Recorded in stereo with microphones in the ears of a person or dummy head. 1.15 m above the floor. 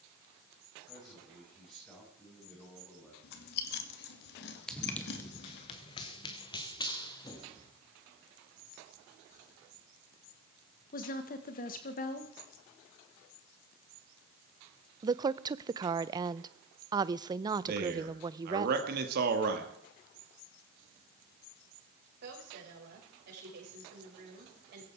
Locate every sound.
0.9 s a man speaking: 20° left (ahead or behind), 7 m; by 3.1 s 5° left (ahead or behind), 7.5 m
3.2 s chewing: 60° left (ahead or behind), 2.5 m
4.7 s running footsteps: 5° left (ahead or behind), 1.6 m; by 7.7 s 20° left (ahead or behind), 3.5 m
10.9 s a woman speaking: 45° left (ahead or behind), 1.4 m
15.0 s a woman speaking: 20° right (ahead or behind), 0.5 m
17.7 s a man speaking: 55° right (ahead or behind), 1.8 m
22.2 s a woman speaking: 55° right (ahead or behind), 6 m